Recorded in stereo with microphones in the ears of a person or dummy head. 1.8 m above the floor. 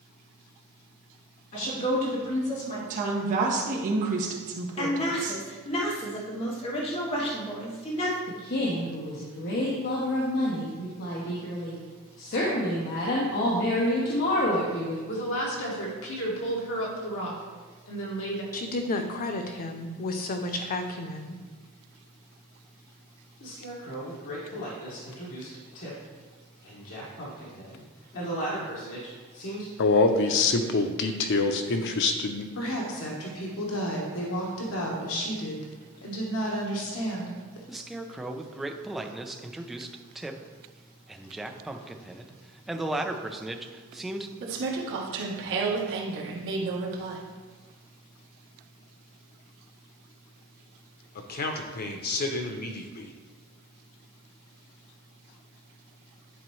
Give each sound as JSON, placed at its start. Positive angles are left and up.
{"t": 1.5, "sound": "a woman speaking", "side_deg": 50, "distance_m": 3.0}
{"t": 2.9, "sound": "a woman speaking", "side_deg": -45, "distance_m": 1.6}
{"t": 4.8, "sound": "a woman speaking", "side_deg": 35, "distance_m": 1.2}
{"t": 8.3, "sound": "a woman speaking", "side_deg": 55, "distance_m": 1.1}
{"t": 15.1, "sound": "a woman speaking", "side_deg": 75, "distance_m": 1.8}
{"t": 18.5, "sound": "a woman speaking", "side_deg": 50, "distance_m": 0.6}
{"t": 23.4, "sound": "a man speaking", "side_deg": 70, "distance_m": 1.6}
{"t": 29.8, "sound": "a man speaking", "side_deg": 65, "distance_m": 0.6}
{"t": 32.5, "sound": "a woman speaking", "side_deg": 80, "distance_m": 1.2}
{"t": 37.7, "sound": "a man speaking", "side_deg": 0, "distance_m": 0.5}
{"t": 44.4, "sound": "a woman speaking", "side_deg": -65, "distance_m": 1.6}
{"t": 51.1, "sound": "a man speaking", "side_deg": 50, "distance_m": 0.7}